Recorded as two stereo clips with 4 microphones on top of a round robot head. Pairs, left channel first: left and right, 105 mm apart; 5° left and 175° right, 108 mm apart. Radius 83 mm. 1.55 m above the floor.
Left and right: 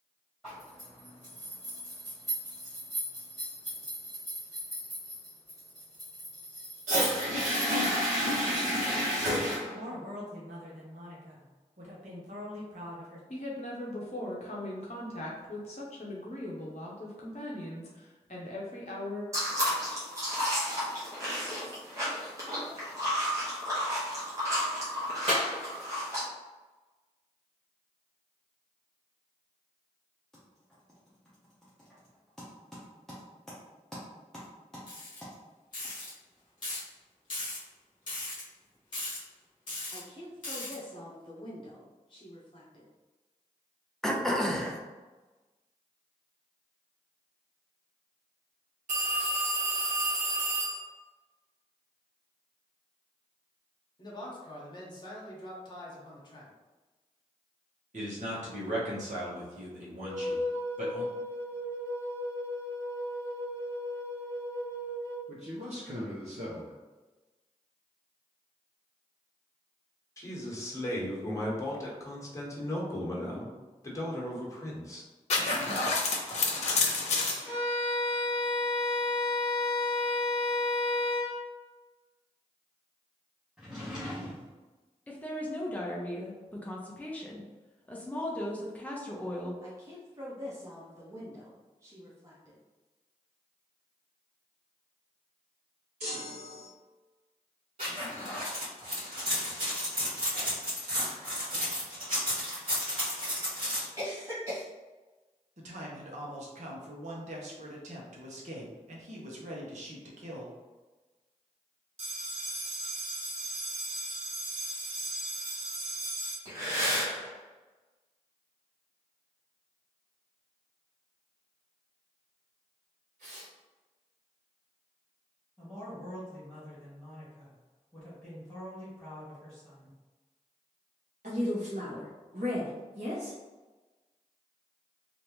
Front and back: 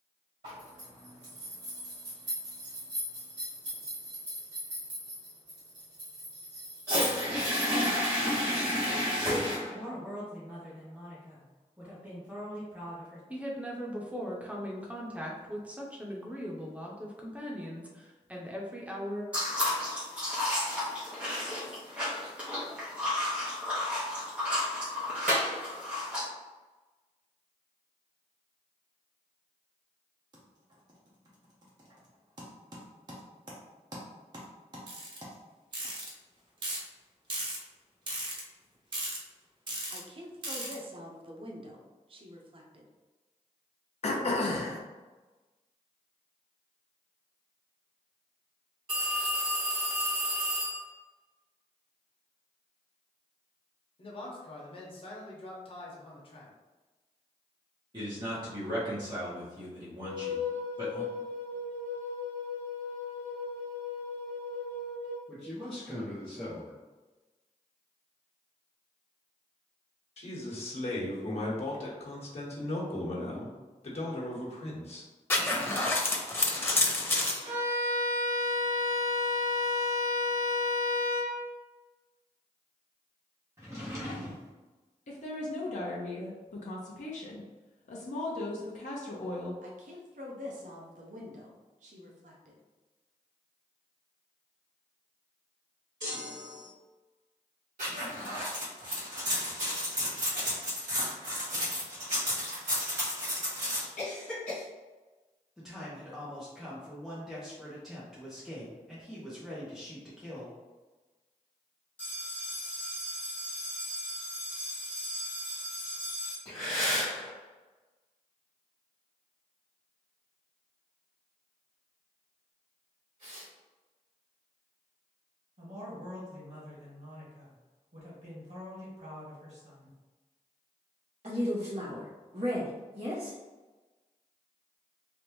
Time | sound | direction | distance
0.4 | a zipper | straight behind | 1.7 m
6.9 | a toilet flushing | 105° right | 1.1 m
9.7 | a man speaking | 95° right | 0.9 m
13.3 | a woman speaking | 110° left | 0.6 m
19.3 | chewing | 100° right | 0.7 m
25.3 | a clap | 145° right | 0.9 m
30.3 | typing on a keyboard | 175° left | 0.6 m
34.9 | a rattle | 150° left | 0.7 m
39.9 | a woman speaking | 150° left | 0.6 m
44.0 | throat clearing | 5° left | 0.5 m
48.9 | a phone ringing | 115° right | 1.3 m
54.0 | a man speaking | 45° left | 1.0 m
57.9 | a man speaking | 110° right | 1.1 m
60.0 | a flute | 25° left | 0.7 m
65.3 | a man speaking | 80° right | 0.7 m
70.2 | a man speaking | 30° left | 1.1 m
75.3 | a zipper | 75° left | 0.8 m
77.4 | a violin | 170° left | 0.8 m
83.6 | a drawer | 165° right | 0.6 m
85.1 | a woman speaking | 15° left | 0.6 m
89.6 | a woman speaking | 160° right | 0.5 m
96.0 | a chime | 115° right | 1.9 m
97.8 | a zipper | 140° right | 1.6 m
104.0 | a cough | 30° right | 1.8 m
105.6 | a man speaking | 85° right | 0.8 m
112.0 | a bell | 70° right | 1.0 m
116.5 | breathing | 40° right | 1.7 m
123.2 | tearing paper | 120° right | 1.5 m
125.6 | a man speaking | 175° left | 1.6 m
131.2 | a woman speaking | 125° right | 1.0 m